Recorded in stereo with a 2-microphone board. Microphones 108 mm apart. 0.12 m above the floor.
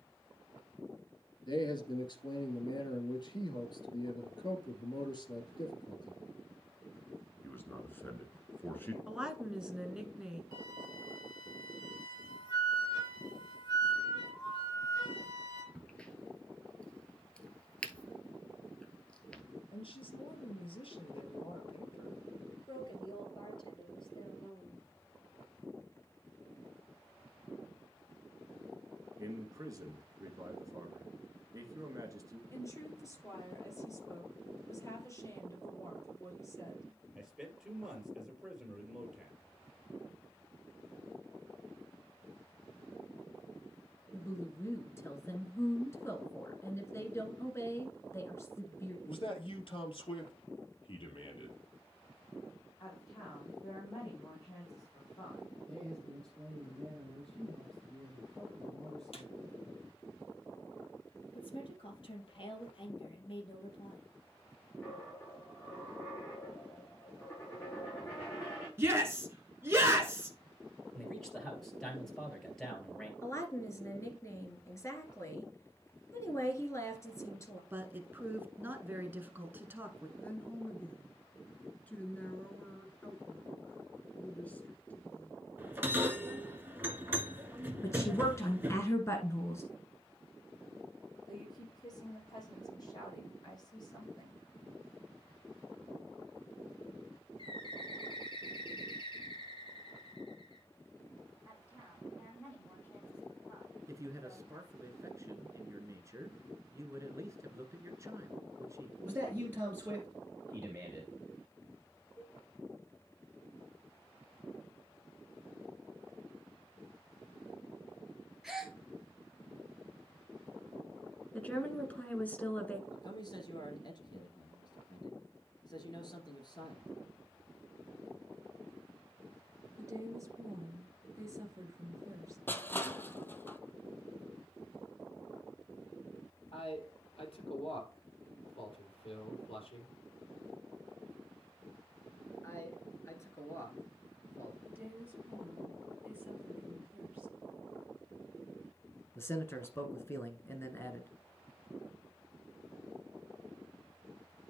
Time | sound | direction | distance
1.5 | a man speaking | 45° left (ahead or behind) | 2.5 m
7.4 | a man speaking | 20° left (ahead or behind) | 1.3 m
9.1 | a woman speaking | 10° right (ahead or behind) | 1.0 m
10.5 | a flute | 50° left (ahead or behind) | 2.5 m
15.8 | a crack | 10° left (ahead or behind) | 1.1 m
19.7 | a woman speaking | 55° left (ahead or behind) | 2.5 m
22.7 | a woman speaking | 50° left (ahead or behind) | 2.5 m
29.2 | a man speaking | 30° right (ahead or behind) | 1.7 m
32.5 | a woman speaking | 30° left (ahead or behind) | 3 m
37.1 | a man speaking | 5° right (ahead or behind) | 3 m
44.1 | a woman speaking | 25° left (ahead or behind) | 1.6 m
49.0 | a man speaking | 55° left (ahead or behind) | 2 m
52.8 | a woman speaking | 30° left (ahead or behind) | 5 m
55.7 | a man speaking | 5° left (ahead or behind) | 5 m
59.1 | a squeak | 65° left (ahead or behind) | 1.9 m
61.3 | a woman speaking | 50° left (ahead or behind) | 3 m
64.8 | a dropped coin | 25° left (ahead or behind) | 5.5 m
68.8 | a shout | 25° right (ahead or behind) | 1.3 m
70.9 | a man speaking | 5° left (ahead or behind) | 3 m
73.2 | a woman speaking | 30° left (ahead or behind) | 2.0 m
77.7 | a woman speaking | 20° right (ahead or behind) | 1.1 m
80.2 | a woman speaking | 15° left (ahead or behind) | 1.2 m
85.6 | a bell | 20° right (ahead or behind) | 1.8 m
87.8 | a woman speaking | 30° left (ahead or behind) | 1.2 m
91.3 | a woman speaking | 40° left (ahead or behind) | 4.5 m
97.4 | a bird | 50° left (ahead or behind) | 2.5 m
101.5 | a woman speaking | 20° left (ahead or behind) | 4.5 m
103.9 | a man speaking | 30° right (ahead or behind) | 1.3 m
109.0 | a man speaking | 20° right (ahead or behind) | 1.9 m
112.2 | a cowbell | 10° left (ahead or behind) | 5 m
118.4 | a gasp | 5° right (ahead or behind) | 1.3 m
121.3 | a woman speaking | 15° left (ahead or behind) | 1.2 m
122.9 | a man speaking | 45° left (ahead or behind) | 2 m
129.8 | a woman speaking | 30° right (ahead or behind) | 1.7 m
132.5 | crushing | 20° left (ahead or behind) | 0.6 m
136.5 | a man speaking | 60° left (ahead or behind) | 3 m
142.4 | a man speaking | 25° left (ahead or behind) | 2.0 m
144.7 | a woman speaking | 15° right (ahead or behind) | 3 m
149.2 | a man speaking | 25° left (ahead or behind) | 1.2 m